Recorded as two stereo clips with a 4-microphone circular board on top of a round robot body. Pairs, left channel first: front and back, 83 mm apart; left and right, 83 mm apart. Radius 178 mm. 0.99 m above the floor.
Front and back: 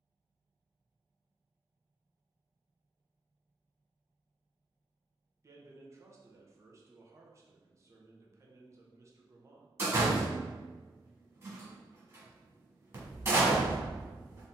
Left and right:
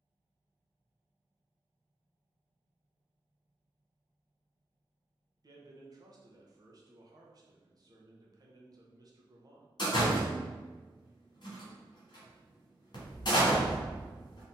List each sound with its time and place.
5.4 s a man speaking: 130° right, 0.9 m
9.8 s a door slam: 120° left, 1.4 m